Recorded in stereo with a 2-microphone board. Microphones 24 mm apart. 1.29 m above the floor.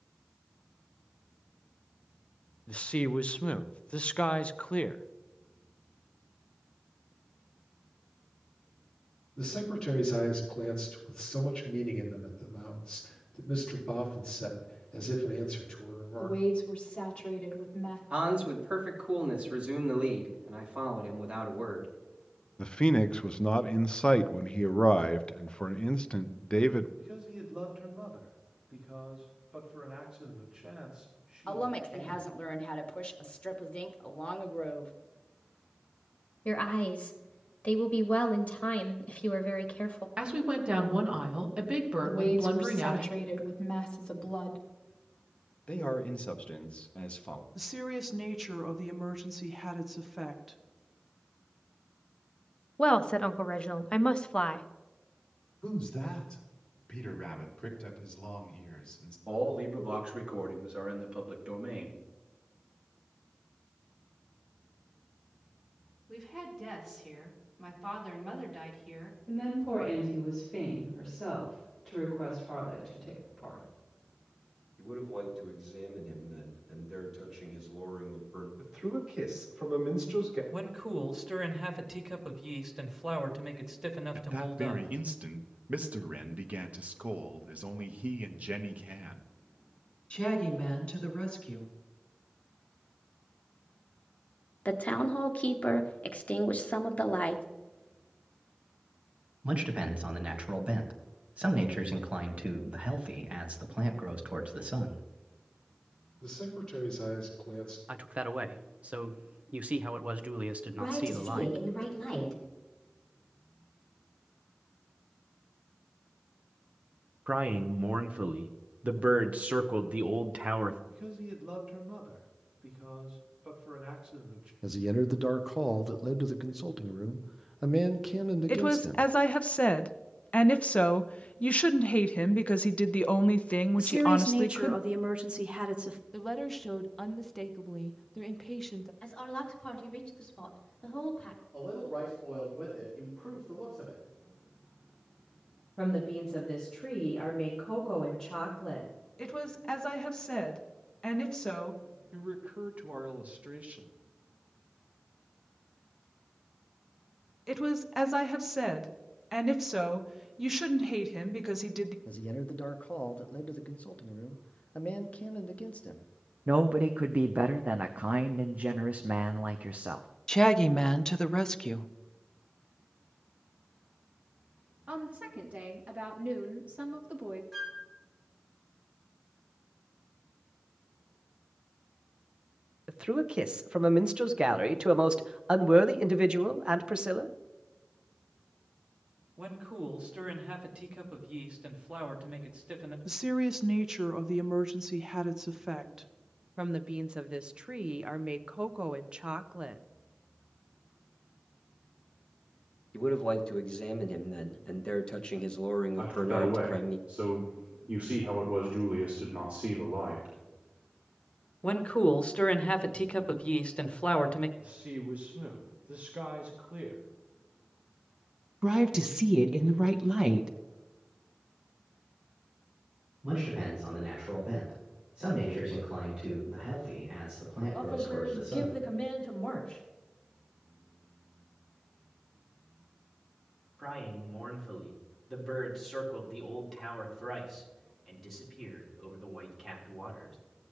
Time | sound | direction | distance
2.7 | a man speaking | 55° left (ahead or behind) | 0.6 m
9.4 | a man speaking | 25° left (ahead or behind) | 4.5 m
16.2 | a woman speaking | 40° left (ahead or behind) | 2.5 m
18.1 | a man speaking | 55° right (ahead or behind) | 3 m
22.6 | a man speaking | 45° left (ahead or behind) | 0.6 m
27.0 | a man speaking | 30° right (ahead or behind) | 2.5 m
31.5 | a woman speaking | 55° left (ahead or behind) | 1.0 m
36.5 | a woman speaking | 80° left | 1.2 m
40.2 | a woman speaking | 50° right (ahead or behind) | 1.9 m
42.0 | a woman speaking | 40° left (ahead or behind) | 2.0 m
45.7 | a man speaking | 55° left (ahead or behind) | 1.0 m
47.5 | a woman speaking | 5° right (ahead or behind) | 1.3 m
52.8 | a woman speaking | 45° left (ahead or behind) | 0.7 m
55.6 | a man speaking | 30° left (ahead or behind) | 3 m
59.3 | a man speaking | 40° right (ahead or behind) | 3 m
66.1 | a woman speaking | 10° right (ahead or behind) | 4 m
69.3 | a woman speaking | 5° left (ahead or behind) | 4.5 m
74.8 | a man speaking | 15° right (ahead or behind) | 6 m
78.6 | a man speaking | 25° right (ahead or behind) | 4 m
80.5 | a man speaking | 15° right (ahead or behind) | 1.6 m
84.2 | a man speaking | 75° right (ahead or behind) | 1.1 m
90.1 | a woman speaking | 45° left (ahead or behind) | 4 m
94.7 | a woman speaking | 80° left | 1.0 m
99.4 | a man speaking | 55° right (ahead or behind) | 1.7 m
106.2 | a man speaking | 25° left (ahead or behind) | 5.5 m
107.9 | a man speaking | 60° right (ahead or behind) | 0.9 m
110.8 | a woman speaking | 10° left (ahead or behind) | 4.5 m
117.3 | a man speaking | 75° right (ahead or behind) | 0.7 m
120.9 | a man speaking | 40° right (ahead or behind) | 3 m
124.6 | a man speaking | 10° right (ahead or behind) | 0.7 m
128.5 | a woman speaking | 65° left (ahead or behind) | 0.6 m
133.8 | a woman speaking | 50° right (ahead or behind) | 1.2 m
136.1 | a woman speaking | 10° left (ahead or behind) | 0.9 m
139.0 | a woman speaking | 35° left (ahead or behind) | 3 m
141.5 | a man speaking | 10° right (ahead or behind) | 3 m
145.8 | a woman speaking | 10° left (ahead or behind) | 2.0 m
149.2 | a woman speaking | 30° left (ahead or behind) | 1.6 m
152.1 | a man speaking | 80° right | 1.7 m
157.5 | a woman speaking | 15° right (ahead or behind) | 1.1 m
162.1 | a man speaking | 70° left (ahead or behind) | 0.9 m
166.5 | a man speaking | 85° right | 0.5 m
170.3 | a woman speaking | 25° left (ahead or behind) | 0.6 m
174.9 | a woman speaking | 70° right (ahead or behind) | 2.5 m
177.5 | a flute | centre (ahead or behind) | 1.9 m
182.9 | a man speaking | 40° right (ahead or behind) | 0.8 m
189.4 | a man speaking | 55° right (ahead or behind) | 2 m
193.1 | a woman speaking | 20° right (ahead or behind) | 0.8 m
196.6 | a woman speaking | 40° right (ahead or behind) | 0.6 m
202.9 | a man speaking | 35° left (ahead or behind) | 1.2 m
206.0 | a man speaking | 70° right (ahead or behind) | 3 m
211.6 | a man speaking | 60° left (ahead or behind) | 1.0 m
214.6 | a man speaking | 75° right (ahead or behind) | 1.8 m
218.6 | a woman speaking | 25° right (ahead or behind) | 0.9 m
223.2 | a man speaking | 40° right (ahead or behind) | 5 m
227.7 | a man speaking | 30° left (ahead or behind) | 3.5 m
233.8 | a man speaking | centre (ahead or behind) | 4 m